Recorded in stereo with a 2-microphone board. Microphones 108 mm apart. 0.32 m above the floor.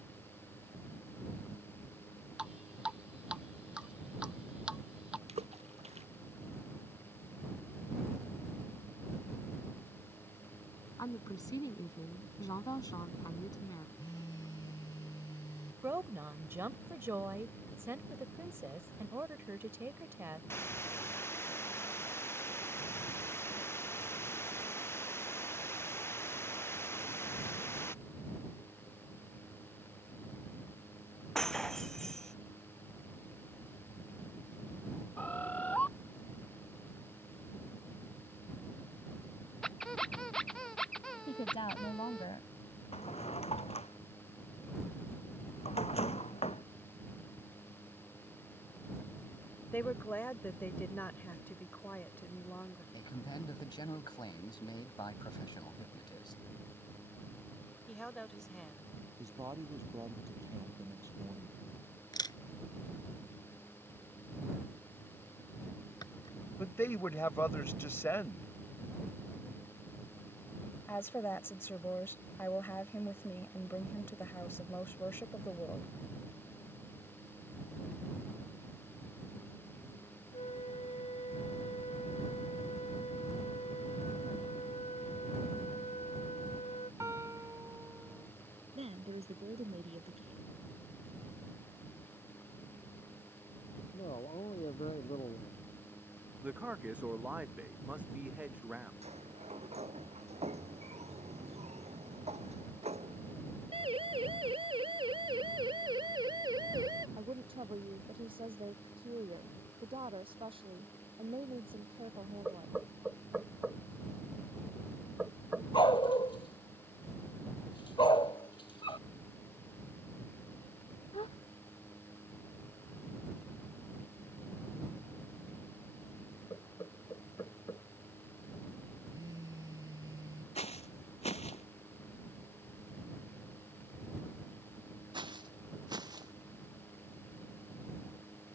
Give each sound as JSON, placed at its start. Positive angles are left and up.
{"t": 2.4, "sound": "dripping", "side_deg": -10}
{"t": 5.3, "sound": "a splash", "side_deg": -75}
{"t": 11.0, "sound": "a woman speaking", "side_deg": 35}
{"t": 14.0, "sound": "a phone buzzing", "side_deg": 40}
{"t": 15.8, "sound": "a woman speaking", "side_deg": -20}
{"t": 20.5, "sound": "a hiss", "side_deg": 20}
{"t": 31.4, "sound": "breaking glass", "side_deg": 5}
{"t": 35.2, "sound": "a bird", "side_deg": 15}
{"t": 39.6, "sound": "a squeak", "side_deg": 5}
{"t": 41.3, "sound": "a woman speaking", "side_deg": 55}
{"t": 42.9, "sound": "a drawer", "side_deg": 75}
{"t": 49.7, "sound": "a woman speaking", "side_deg": 20}
{"t": 52.9, "sound": "a man speaking", "side_deg": 45}
{"t": 57.9, "sound": "a woman speaking", "side_deg": 5}
{"t": 59.2, "sound": "a man speaking", "side_deg": -35}
{"t": 62.1, "sound": "a camera shutter", "side_deg": 40}
{"t": 66.6, "sound": "a man speaking", "side_deg": 20}
{"t": 70.9, "sound": "a woman speaking", "side_deg": 20}
{"t": 80.3, "sound": "a flute", "side_deg": 75}
{"t": 87.0, "sound": "a piano", "side_deg": -30}
{"t": 88.8, "sound": "a woman speaking", "side_deg": -75}
{"t": 93.9, "sound": "a man speaking", "side_deg": 65}
{"t": 96.4, "sound": "a man speaking", "side_deg": -10}
{"t": 99.0, "sound": "a sliding door", "side_deg": -85}
{"t": 103.7, "sound": "a siren", "side_deg": -60}
{"t": 107.2, "sound": "a woman speaking", "side_deg": -55}
{"t": 112.5, "sound": "knocking", "side_deg": -10}
{"t": 115.7, "sound": "a dog barking", "side_deg": 45}
{"t": 121.1, "sound": "a gasp", "side_deg": 60}
{"t": 126.5, "sound": "knocking", "side_deg": 30}
{"t": 129.1, "sound": "a phone buzzing", "side_deg": -35}
{"t": 130.6, "sound": "footsteps", "side_deg": 75}
{"t": 135.1, "sound": "footsteps", "side_deg": -45}